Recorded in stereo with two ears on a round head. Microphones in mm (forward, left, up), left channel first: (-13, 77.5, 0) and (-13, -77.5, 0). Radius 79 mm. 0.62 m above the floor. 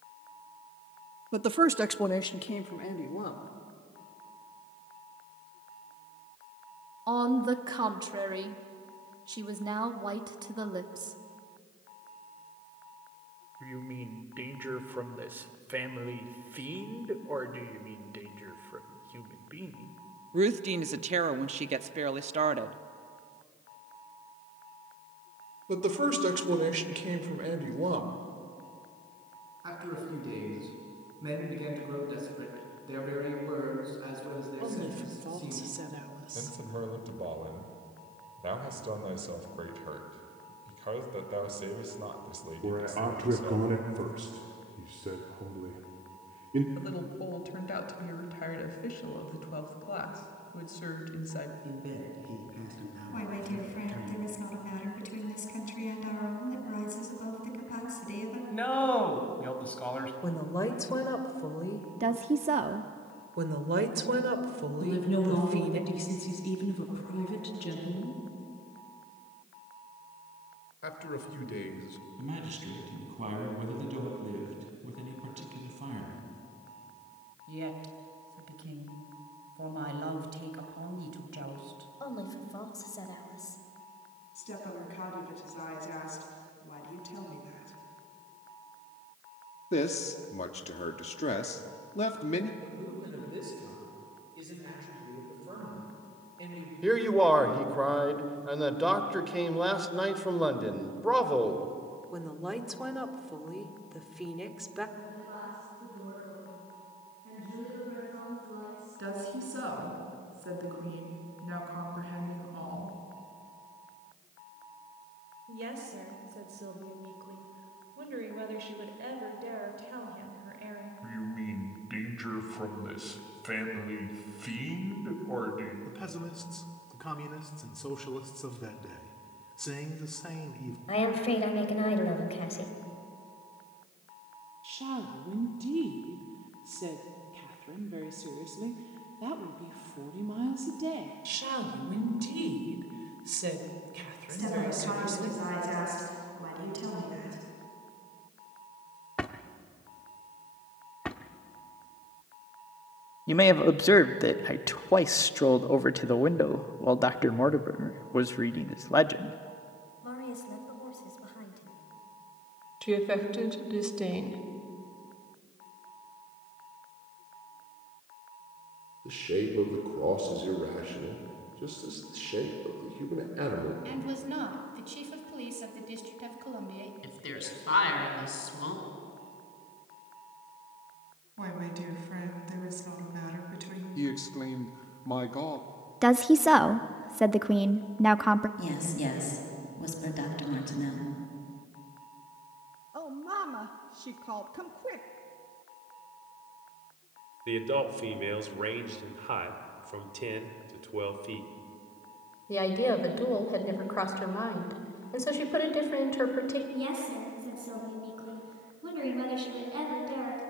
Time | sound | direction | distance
1.3 | a woman speaking | 40° right (ahead or behind) | 0.7 m
7.1 | a woman speaking | 25° right (ahead or behind) | 1.3 m
13.6 | a man speaking | 10° right (ahead or behind) | 1.6 m
20.3 | a woman speaking | 40° right (ahead or behind) | 0.7 m
25.7 | a woman speaking | 40° right (ahead or behind) | 2 m
29.6 | a man speaking | 25° right (ahead or behind) | 7.5 m
34.6 | a woman speaking | 50° right (ahead or behind) | 2 m
36.3 | a man speaking | 35° right (ahead or behind) | 3 m
42.6 | a man speaking | 40° right (ahead or behind) | 1.9 m
46.8 | a woman speaking | 55° left (ahead or behind) | 3 m
51.6 | a man speaking | 50° right (ahead or behind) | 6 m
53.1 | a woman speaking | 50° left (ahead or behind) | 6 m
58.5 | a man speaking | 10° left (ahead or behind) | 3.5 m
60.2 | a woman speaking | 20° left (ahead or behind) | 1.9 m
62.0 | a woman speaking | 35° right (ahead or behind) | 0.7 m
63.4 | a woman speaking | 65° right (ahead or behind) | 2 m
64.8 | a woman speaking | 35° left (ahead or behind) | 7.5 m
70.8 | a man speaking | 60° left (ahead or behind) | 2.5 m
72.2 | a man speaking | 45° right (ahead or behind) | 4 m
77.5 | a woman speaking | 60° right (ahead or behind) | 3.5 m
82.0 | a woman speaking | 25° left (ahead or behind) | 3.5 m
84.3 | a woman speaking | 40° left (ahead or behind) | 5.5 m
89.7 | a man speaking | 40° left (ahead or behind) | 1.2 m
92.6 | a man speaking | 25° right (ahead or behind) | 9.5 m
96.8 | a man speaking | centre (ahead or behind) | 2 m
102.1 | a woman speaking | centre (ahead or behind) | 1.9 m
105.0 | a woman speaking | 50° right (ahead or behind) | 7.5 m
109.0 | a woman speaking | 85° right | 7 m
115.5 | a woman speaking | 55° right (ahead or behind) | 2.5 m
121.0 | a man speaking | centre (ahead or behind) | 3.5 m
125.8 | a man speaking | 5° left (ahead or behind) | 1.5 m
130.9 | a woman speaking | 40° left (ahead or behind) | 3.5 m
134.6 | a woman speaking | 35° right (ahead or behind) | 1.4 m
141.2 | a woman speaking | 65° right (ahead or behind) | 3 m
144.3 | a woman speaking | 80° right | 6 m
149.2 | a drawer | 5° left (ahead or behind) | 0.8 m
153.3 | a man speaking | 20° left (ahead or behind) | 0.7 m
160.0 | a woman speaking | 70° left (ahead or behind) | 3.5 m
162.8 | a woman speaking | 5° right (ahead or behind) | 2.5 m
169.1 | a man speaking | 45° right (ahead or behind) | 2.0 m
173.8 | a woman speaking | 45° right (ahead or behind) | 3.5 m
177.0 | a woman speaking | 80° left | 4.5 m
181.4 | a woman speaking | 70° right (ahead or behind) | 4.5 m
183.9 | a man speaking | 20° left (ahead or behind) | 1.0 m
186.0 | a woman speaking | centre (ahead or behind) | 0.6 m
188.6 | a woman speaking | 50° left (ahead or behind) | 5.5 m
192.9 | a woman speaking | 25° right (ahead or behind) | 1.0 m
197.5 | a man speaking | 45° right (ahead or behind) | 2 m
202.5 | a woman speaking | 15° left (ahead or behind) | 3 m
206.7 | a woman speaking | 25° right (ahead or behind) | 6.5 m